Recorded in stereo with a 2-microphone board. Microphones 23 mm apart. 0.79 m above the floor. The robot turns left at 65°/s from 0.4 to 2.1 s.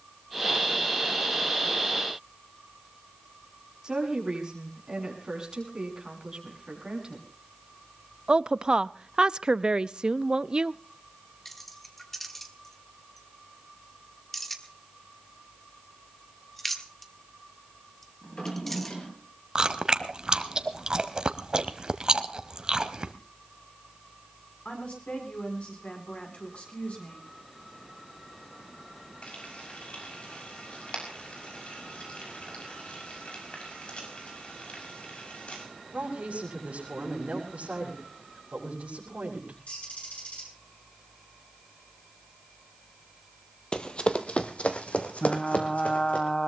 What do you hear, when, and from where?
3.8 s a woman speaking: 35° right (ahead or behind), 6 m
8.3 s a woman speaking: 30° right (ahead or behind), 0.5 m
11.4 s keys jangling: 5° left (ahead or behind), 1.6 m
18.2 s a drawer: 40° left (ahead or behind), 6.5 m
19.6 s chewing: 35° right (ahead or behind), 1.1 m
24.6 s a woman speaking: 70° left (ahead or behind), 7.5 m
29.2 s frying: 55° left (ahead or behind), 6 m
35.9 s a woman speaking: 75° right (ahead or behind), 6.5 m
39.7 s a bird: 70° left (ahead or behind), 9.5 m
43.7 s running footsteps: 35° left (ahead or behind), 1.2 m; by 46.2 s 70° left (ahead or behind), 3 m
45.2 s frying: 30° left (ahead or behind), 1.0 m